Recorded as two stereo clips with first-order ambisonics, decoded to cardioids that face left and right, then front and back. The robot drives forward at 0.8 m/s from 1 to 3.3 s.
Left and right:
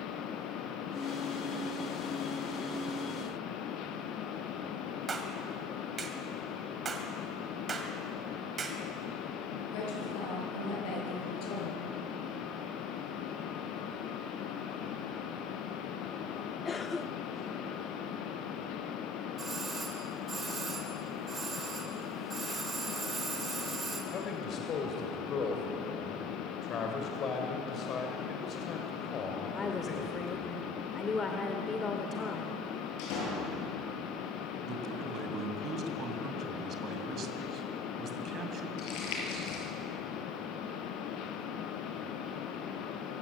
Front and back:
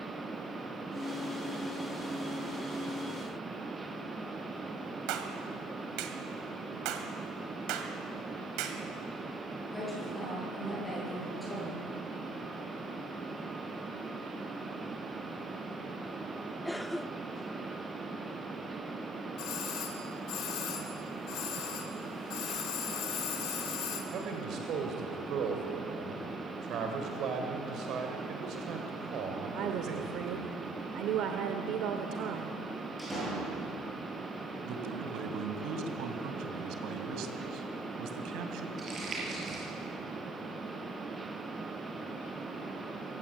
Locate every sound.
5.1 s a clap: 160° right, 2 m
9.7 s a woman speaking: 85° left, 9.5 m
16.6 s a cough: 80° left, 0.6 m
19.4 s a doorbell: 20° right, 3 m
24.1 s a man speaking: 135° left, 2.5 m
29.5 s a woman speaking: 155° left, 1.4 m
33.0 s a door slam: 90° left, 9 m
34.6 s a man speaking: 150° right, 3 m
38.8 s crumpling: 110° left, 6.5 m